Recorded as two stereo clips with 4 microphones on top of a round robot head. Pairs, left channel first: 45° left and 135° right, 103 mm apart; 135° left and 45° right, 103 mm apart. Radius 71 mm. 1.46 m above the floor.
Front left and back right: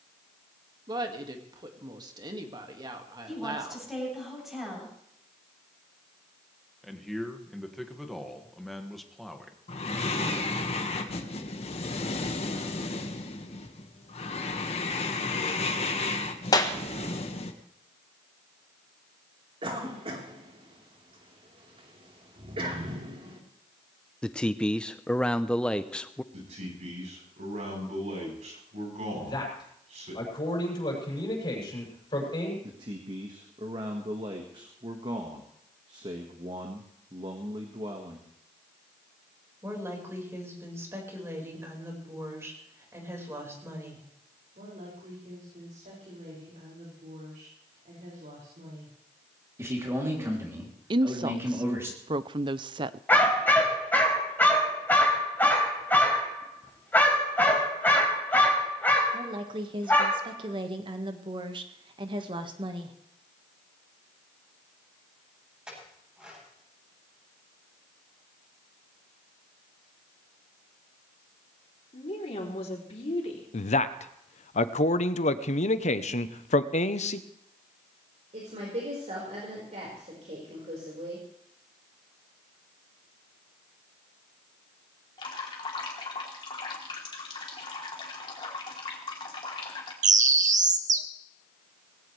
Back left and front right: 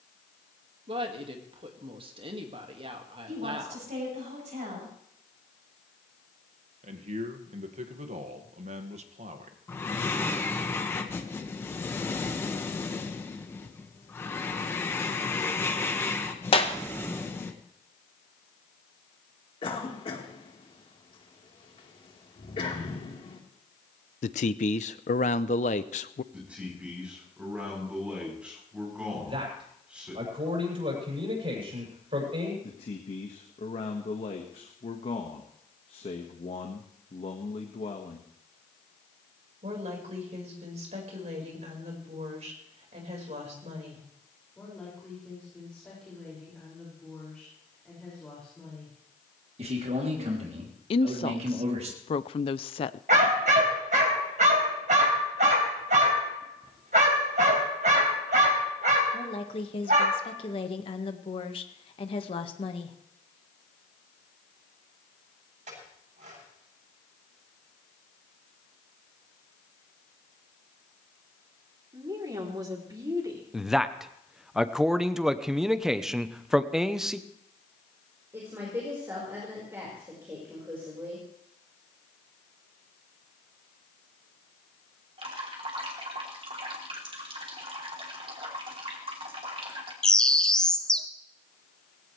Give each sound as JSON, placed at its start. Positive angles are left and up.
{"t": 0.9, "sound": "a woman speaking", "azimuth_deg": -85, "distance_m": 2.0}
{"t": 3.3, "sound": "a woman speaking", "azimuth_deg": -50, "distance_m": 8.0}
{"t": 6.8, "sound": "a man speaking", "azimuth_deg": -45, "distance_m": 1.9}
{"t": 9.7, "sound": "breathing", "azimuth_deg": 70, "distance_m": 1.7}
{"t": 16.5, "sound": "a clap", "azimuth_deg": 100, "distance_m": 1.2}
{"t": 19.6, "sound": "a cough", "azimuth_deg": 180, "distance_m": 4.0}
{"t": 24.2, "sound": "a man speaking", "azimuth_deg": 125, "distance_m": 0.6}
{"t": 26.3, "sound": "a man speaking", "azimuth_deg": -125, "distance_m": 9.5}
{"t": 29.1, "sound": "a man speaking", "azimuth_deg": -5, "distance_m": 7.5}
{"t": 32.6, "sound": "a man speaking", "azimuth_deg": 175, "distance_m": 1.6}
{"t": 39.6, "sound": "a woman speaking", "azimuth_deg": -70, "distance_m": 5.0}
{"t": 44.5, "sound": "a woman speaking", "azimuth_deg": -140, "distance_m": 6.0}
{"t": 49.6, "sound": "a man speaking", "azimuth_deg": -70, "distance_m": 3.0}
{"t": 50.9, "sound": "a woman speaking", "azimuth_deg": 175, "distance_m": 0.6}
{"t": 53.1, "sound": "a dog barking", "azimuth_deg": -30, "distance_m": 4.0}
{"t": 59.1, "sound": "a woman speaking", "azimuth_deg": 175, "distance_m": 1.7}
{"t": 65.7, "sound": "a clink", "azimuth_deg": -55, "distance_m": 8.5}
{"t": 71.9, "sound": "a woman speaking", "azimuth_deg": 15, "distance_m": 3.5}
{"t": 73.5, "sound": "a man speaking", "azimuth_deg": 40, "distance_m": 0.9}
{"t": 78.3, "sound": "a woman speaking", "azimuth_deg": -115, "distance_m": 5.0}
{"t": 85.2, "sound": "dripping", "azimuth_deg": -5, "distance_m": 3.5}
{"t": 90.0, "sound": "a bird", "azimuth_deg": -140, "distance_m": 0.5}